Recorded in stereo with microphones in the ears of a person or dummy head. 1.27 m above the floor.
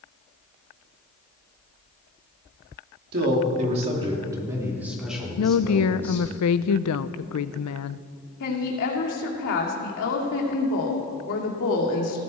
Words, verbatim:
No, dear, I'm afraid you don't, agreed the man. Can we ever surpass the elephant in bulk or the bull in strength?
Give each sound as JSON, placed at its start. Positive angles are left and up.
{"t": 3.1, "sound": "a man speaking", "side_deg": -55, "distance_m": 2.5}
{"t": 5.4, "sound": "a woman speaking", "side_deg": 80, "distance_m": 0.6}
{"t": 8.4, "sound": "a woman speaking", "side_deg": 65, "distance_m": 2.5}